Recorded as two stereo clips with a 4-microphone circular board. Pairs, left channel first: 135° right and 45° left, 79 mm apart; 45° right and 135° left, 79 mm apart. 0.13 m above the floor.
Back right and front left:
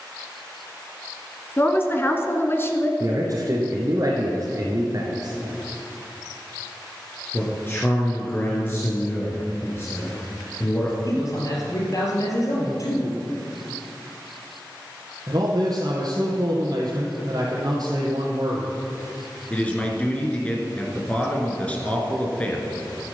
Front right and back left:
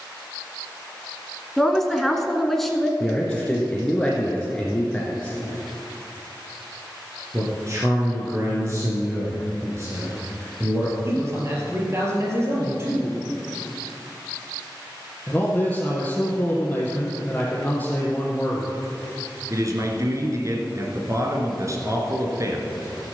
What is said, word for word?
Nor was the house in which she lived. They are interested in new ideas and new facts. Well, charming grand seigneur, he said. And what are he class three thousand as his own, too. Of all this, I was so full of amazement that I could not say one word. It is my duty to get at the bottom of this awful affair.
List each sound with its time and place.
1.6 s a woman speaking: 130° right, 1.4 m
3.0 s a man speaking: 30° left, 1.7 m
7.3 s a man speaking: 175° left, 2.5 m
11.0 s a man speaking: 175° right, 3.5 m
15.3 s a man speaking: 25° left, 2.5 m
19.5 s a man speaking: 160° left, 2 m